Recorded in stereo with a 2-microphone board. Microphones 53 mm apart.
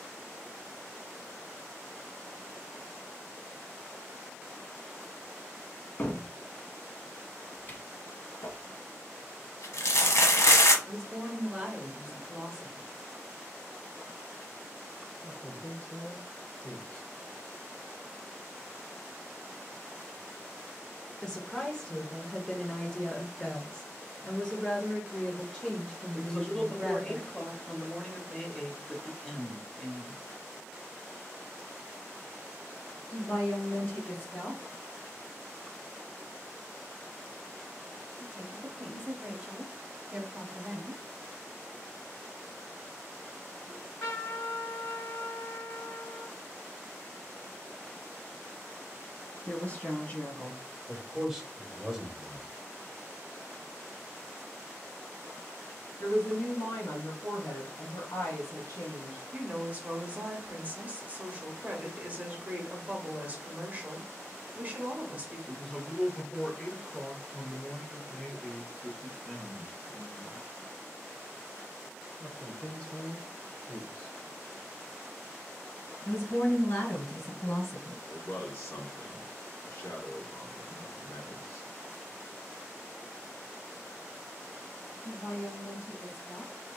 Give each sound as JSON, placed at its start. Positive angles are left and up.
{"t": 6.0, "sound": "a cupboard door", "side_deg": 35, "distance_m": 0.9}
{"t": 8.4, "sound": "crumpling", "side_deg": 75, "distance_m": 1.0}
{"t": 10.8, "sound": "a woman speaking", "side_deg": -10, "distance_m": 1.4}
{"t": 15.2, "sound": "a man speaking", "side_deg": 30, "distance_m": 0.9}
{"t": 21.2, "sound": "a woman speaking", "side_deg": 10, "distance_m": 1.0}
{"t": 26.1, "sound": "a man speaking", "side_deg": 15, "distance_m": 1.2}
{"t": 33.1, "sound": "a woman speaking", "side_deg": 35, "distance_m": 1.8}
{"t": 38.2, "sound": "a woman speaking", "side_deg": -20, "distance_m": 0.9}
{"t": 43.7, "sound": "a trumpet", "side_deg": 75, "distance_m": 3.0}
{"t": 49.5, "sound": "a woman speaking", "side_deg": 30, "distance_m": 2.5}
{"t": 50.9, "sound": "a man speaking", "side_deg": -10, "distance_m": 1.2}
{"t": 56.0, "sound": "a woman speaking", "side_deg": 65, "distance_m": 2.0}
{"t": 59.3, "sound": "a woman speaking", "side_deg": -30, "distance_m": 1.3}
{"t": 65.5, "sound": "a man speaking", "side_deg": 10, "distance_m": 1.1}
{"t": 72.2, "sound": "a man speaking", "side_deg": 25, "distance_m": 1.0}
{"t": 76.0, "sound": "a woman speaking", "side_deg": 65, "distance_m": 3.0}
{"t": 78.1, "sound": "a man speaking", "side_deg": 60, "distance_m": 2.0}
{"t": 85.0, "sound": "a woman speaking", "side_deg": 50, "distance_m": 2.0}